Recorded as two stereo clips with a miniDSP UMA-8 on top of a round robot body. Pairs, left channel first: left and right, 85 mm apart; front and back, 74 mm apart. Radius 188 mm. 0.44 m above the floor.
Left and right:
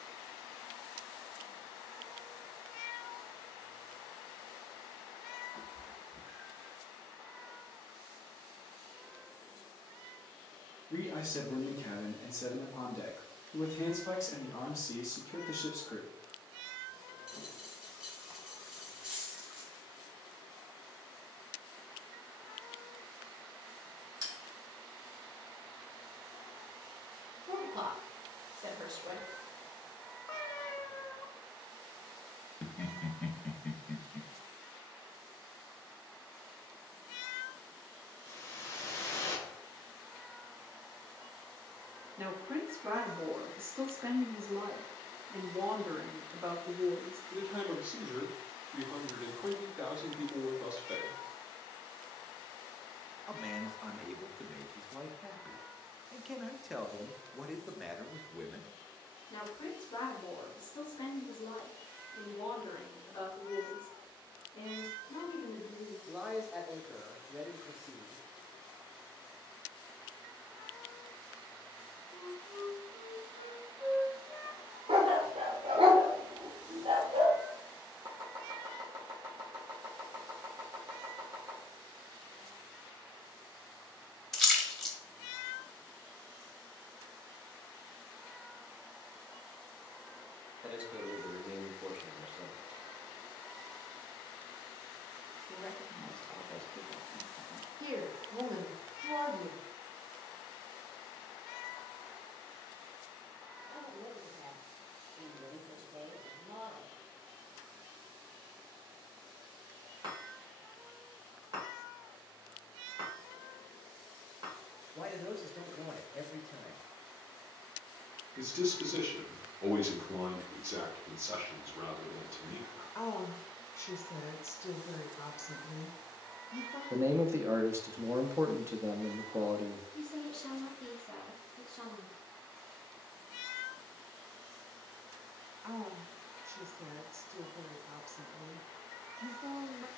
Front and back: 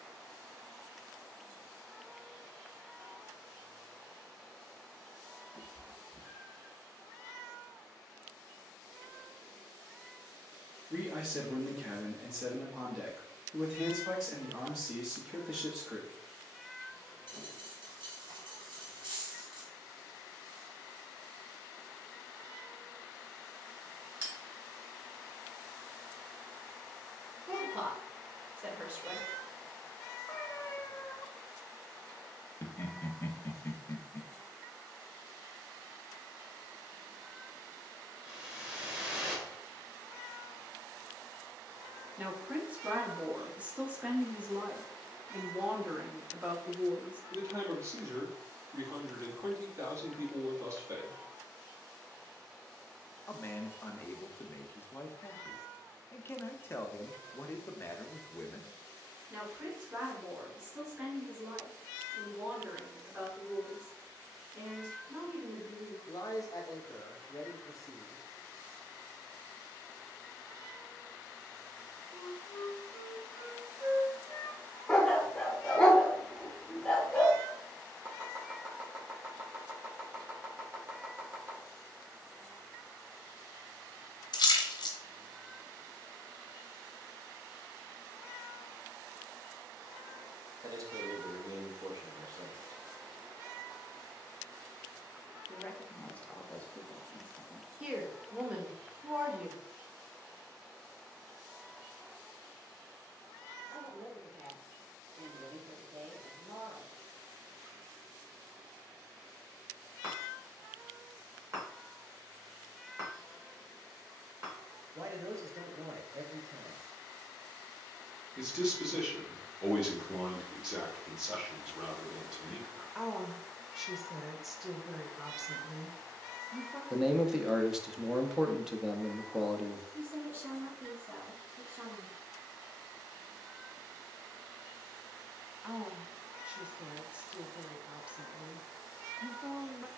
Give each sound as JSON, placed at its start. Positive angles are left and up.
{"t": 5.5, "sound": "a cat meowing", "azimuth_deg": -145, "distance_m": 1.7}
{"t": 10.9, "sound": "a man speaking", "azimuth_deg": 100, "distance_m": 1.5}
{"t": 17.3, "sound": "a dropped coin", "azimuth_deg": -170, "distance_m": 0.9}
{"t": 24.2, "sound": "a bell", "azimuth_deg": -120, "distance_m": 1.9}
{"t": 27.5, "sound": "a woman speaking", "azimuth_deg": -115, "distance_m": 1.4}
{"t": 30.3, "sound": "a cat meowing", "azimuth_deg": 35, "distance_m": 0.7}
{"t": 32.6, "sound": "laughter", "azimuth_deg": 30, "distance_m": 0.8}
{"t": 38.2, "sound": "a whoosh", "azimuth_deg": 115, "distance_m": 1.2}
{"t": 42.2, "sound": "a woman speaking", "azimuth_deg": -125, "distance_m": 1.2}
{"t": 47.3, "sound": "a man speaking", "azimuth_deg": -160, "distance_m": 1.8}
{"t": 53.3, "sound": "a man speaking", "azimuth_deg": -5, "distance_m": 0.7}
{"t": 59.3, "sound": "a woman speaking", "azimuth_deg": 110, "distance_m": 1.3}
{"t": 66.0, "sound": "a man speaking", "azimuth_deg": -5, "distance_m": 1.1}
{"t": 72.1, "sound": "a flute", "azimuth_deg": -130, "distance_m": 1.9}
{"t": 74.9, "sound": "a dog barking", "azimuth_deg": -80, "distance_m": 0.7}
{"t": 78.0, "sound": "chopping", "azimuth_deg": -125, "distance_m": 1.5}
{"t": 84.3, "sound": "a splash", "azimuth_deg": 5, "distance_m": 0.8}
{"t": 90.6, "sound": "a man speaking", "azimuth_deg": -160, "distance_m": 1.1}
{"t": 95.5, "sound": "a woman speaking", "azimuth_deg": 30, "distance_m": 0.8}
{"t": 97.8, "sound": "a woman speaking", "azimuth_deg": -110, "distance_m": 1.2}
{"t": 103.7, "sound": "a woman speaking", "azimuth_deg": -125, "distance_m": 1.9}
{"t": 110.0, "sound": "a chime", "azimuth_deg": -130, "distance_m": 1.9}
{"t": 115.0, "sound": "a man speaking", "azimuth_deg": 180, "distance_m": 0.9}
{"t": 118.4, "sound": "a man speaking", "azimuth_deg": -105, "distance_m": 1.4}
{"t": 123.0, "sound": "a woman speaking", "azimuth_deg": 95, "distance_m": 0.9}
{"t": 126.9, "sound": "a man speaking", "azimuth_deg": -105, "distance_m": 0.7}
{"t": 129.9, "sound": "a woman speaking", "azimuth_deg": 160, "distance_m": 1.3}
{"t": 135.6, "sound": "a woman speaking", "azimuth_deg": -120, "distance_m": 0.8}